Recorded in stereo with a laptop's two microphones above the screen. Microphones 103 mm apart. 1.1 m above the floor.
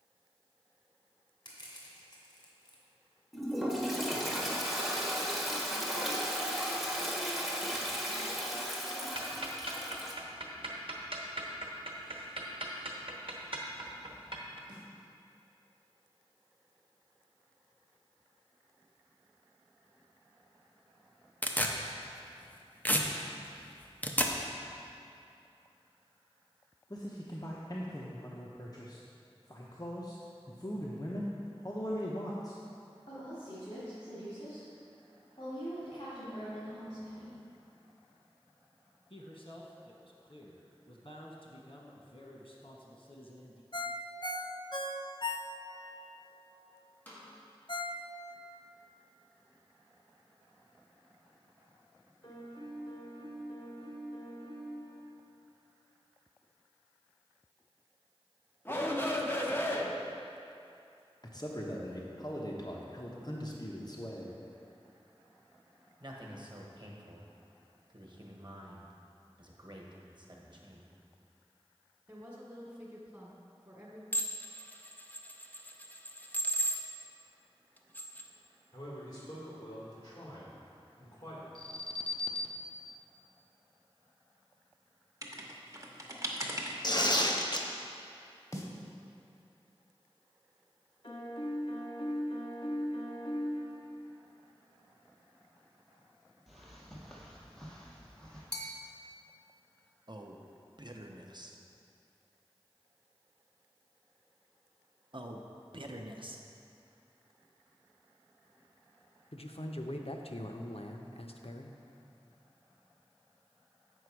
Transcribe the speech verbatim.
With it, you can buy anything you want to purchase. Fine clothes, and food, and women, all the way he wants. Oh, I'll see to it, said Eustace. While you and Captain earn an honest penny. He herself, it was clear, was bound to become a very responsible citizen indeed. Supper that night, holiday talk held undisputed sway. Nothing is so painful to the human mind as a great and sudden change. There was a little figure plum for everyone. However, he spoke up well of the trial and quietly. Oh, bitterness. Did you find your way back to your own land? Asked Barry.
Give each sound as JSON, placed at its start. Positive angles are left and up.
{"t": 1.4, "sound": "crushing", "side_deg": 45, "distance_m": 2.0}
{"t": 3.3, "sound": "a toilet flushing", "side_deg": 0, "distance_m": 1.3}
{"t": 9.2, "sound": "ticking", "side_deg": -60, "distance_m": 0.9}
{"t": 14.7, "sound": "a snare drum", "side_deg": -45, "distance_m": 2.0}
{"t": 21.4, "sound": "tearing paper", "side_deg": 15, "distance_m": 0.7}
{"t": 26.9, "sound": "a man speaking", "side_deg": 40, "distance_m": 0.7}
{"t": 33.1, "sound": "a woman speaking", "side_deg": 65, "distance_m": 2.5}
{"t": 39.1, "sound": "a man speaking", "side_deg": 65, "distance_m": 0.9}
{"t": 43.7, "sound": "a ringtone", "side_deg": 50, "distance_m": 0.6}
{"t": 47.1, "sound": "a snare drum", "side_deg": 20, "distance_m": 2.0}
{"t": 52.2, "sound": "a piano", "side_deg": 45, "distance_m": 1.6}
{"t": 58.6, "sound": "a shout", "side_deg": 20, "distance_m": 1.2}
{"t": 61.2, "sound": "a man speaking", "side_deg": 40, "distance_m": 1.0}
{"t": 66.0, "sound": "a man speaking", "side_deg": -50, "distance_m": 1.0}
{"t": 72.1, "sound": "a woman speaking", "side_deg": -30, "distance_m": 1.0}
{"t": 74.1, "sound": "dishes clattering", "side_deg": 15, "distance_m": 0.6}
{"t": 78.7, "sound": "a man speaking", "side_deg": 45, "distance_m": 3.0}
{"t": 81.5, "sound": "an alarm", "side_deg": 55, "distance_m": 0.7}
{"t": 85.2, "sound": "writing", "side_deg": -30, "distance_m": 0.9}
{"t": 86.8, "sound": "tearing paper", "side_deg": 45, "distance_m": 0.6}
{"t": 88.5, "sound": "a snare drum", "side_deg": 30, "distance_m": 1.1}
{"t": 91.0, "sound": "a piano", "side_deg": 60, "distance_m": 1.0}
{"t": 96.5, "sound": "footsteps", "side_deg": 0, "distance_m": 1.4}
{"t": 98.5, "sound": "a bell", "side_deg": -40, "distance_m": 1.3}
{"t": 100.1, "sound": "a man speaking", "side_deg": -45, "distance_m": 0.7}
{"t": 105.1, "sound": "a man speaking", "side_deg": -55, "distance_m": 0.6}
{"t": 109.3, "sound": "a man speaking", "side_deg": 70, "distance_m": 0.6}